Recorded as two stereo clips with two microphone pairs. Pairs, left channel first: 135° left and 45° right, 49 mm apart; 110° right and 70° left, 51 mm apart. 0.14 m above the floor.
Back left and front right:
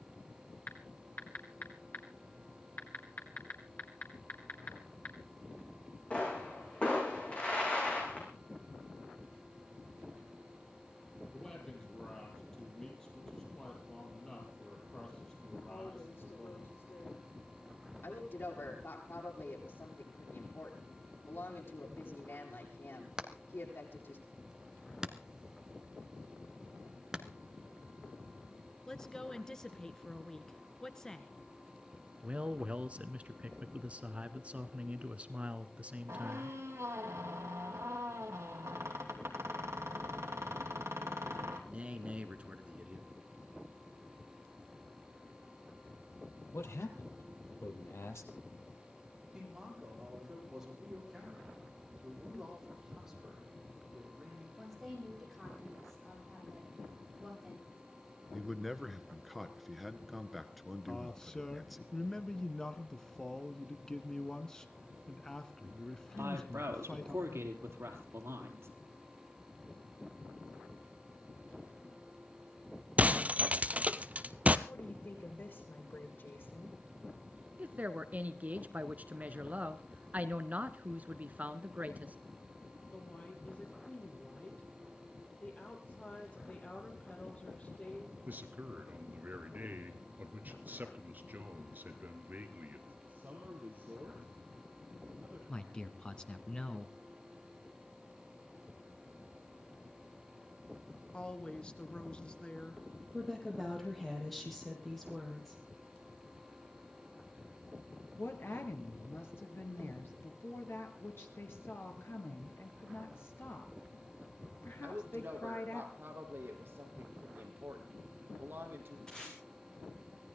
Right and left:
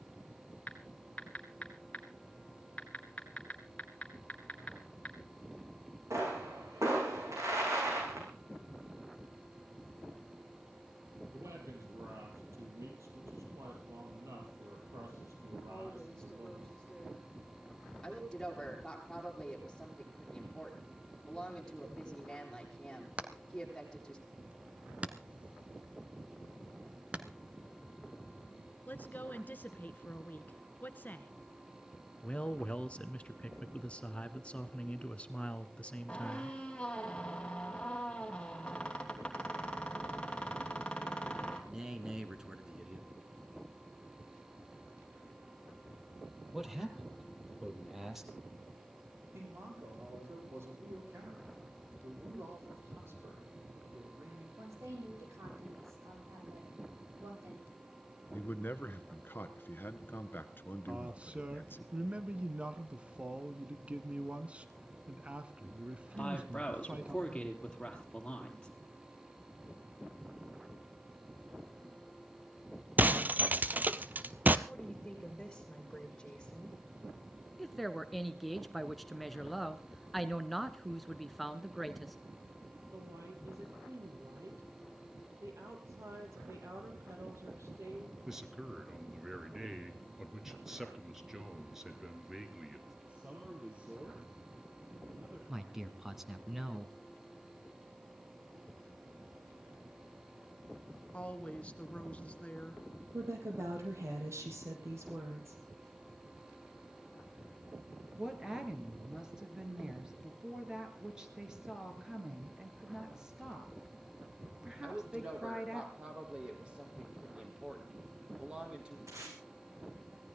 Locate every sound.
0.7 s typing on a keyboard: 175° left, 3 m
6.1 s a pop: 75° left, 7 m
11.3 s a man speaking: 60° left, 5 m
15.7 s a woman speaking: 170° left, 8 m
18.0 s a woman speaking: 170° left, 7 m
23.2 s hammering: 25° left, 1.2 m
28.9 s a woman speaking: 150° right, 1.7 m
32.2 s a man speaking: 70° right, 1.1 m
36.1 s a squeak: 40° right, 2.5 m
41.7 s a man speaking: straight ahead, 1.9 m
46.5 s a man speaking: 150° left, 3 m
49.3 s a man speaking: 40° left, 7.5 m
54.6 s a woman speaking: 50° left, 9 m
58.3 s a man speaking: 135° right, 1.5 m
60.9 s a man speaking: 80° left, 1.1 m
66.2 s a woman speaking: 40° right, 3.5 m
73.0 s breaking glass: 20° left, 0.8 m
74.7 s a woman speaking: 175° left, 7 m
77.6 s a woman speaking: 20° right, 1.2 m
82.9 s a woman speaking: 75° left, 4.5 m
88.2 s a man speaking: 10° right, 2.5 m
93.1 s a man speaking: 10° left, 3.5 m
95.5 s a man speaking: 135° left, 1.6 m
101.1 s a woman speaking: 165° right, 1.8 m
103.1 s a woman speaking: 50° left, 5 m
108.2 s a woman speaking: 140° left, 2.5 m
114.8 s a woman speaking: straight ahead, 5 m
119.1 s tape being pulled: 65° left, 5 m